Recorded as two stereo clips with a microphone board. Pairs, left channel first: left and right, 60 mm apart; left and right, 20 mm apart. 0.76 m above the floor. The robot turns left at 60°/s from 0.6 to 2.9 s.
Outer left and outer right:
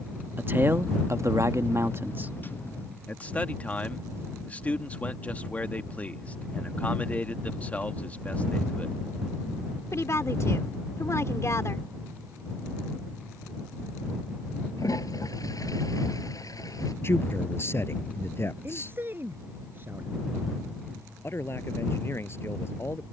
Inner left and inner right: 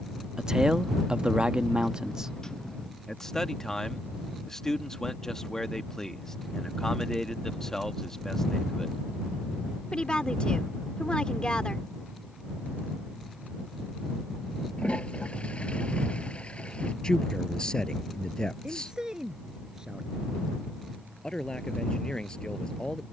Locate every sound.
0.4 s a man speaking: 45° right; by 2.3 s 145° right
3.1 s a man speaking: 25° left (ahead or behind)
9.9 s a woman speaking: 55° left (ahead or behind)
14.8 s a toilet flushing: 80° left
17.0 s a man speaking: 45° left (ahead or behind)
18.6 s a man speaking: 35° right (ahead or behind)
21.2 s a man speaking: 45° left (ahead or behind)